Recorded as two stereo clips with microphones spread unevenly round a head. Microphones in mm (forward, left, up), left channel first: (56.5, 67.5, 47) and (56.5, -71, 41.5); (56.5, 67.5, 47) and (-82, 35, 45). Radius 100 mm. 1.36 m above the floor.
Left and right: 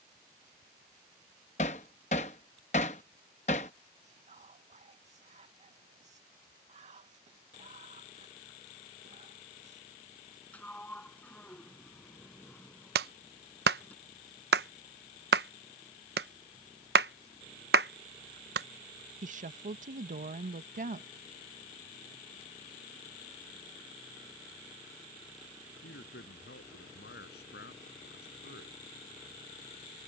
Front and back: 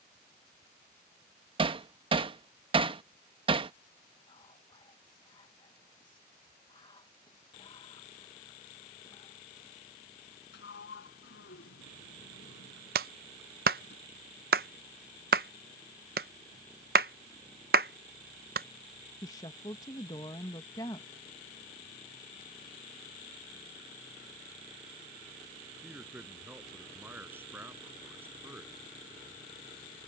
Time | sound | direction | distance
1.6 | hammering | 145° left | ?
4.0 | whispering | 50° right | ?
10.5 | a sliding door | 10° left | ?
12.9 | a clap | 125° right | ?
19.2 | a woman speaking | 60° right | ?
25.8 | a man speaking | 115° left | ?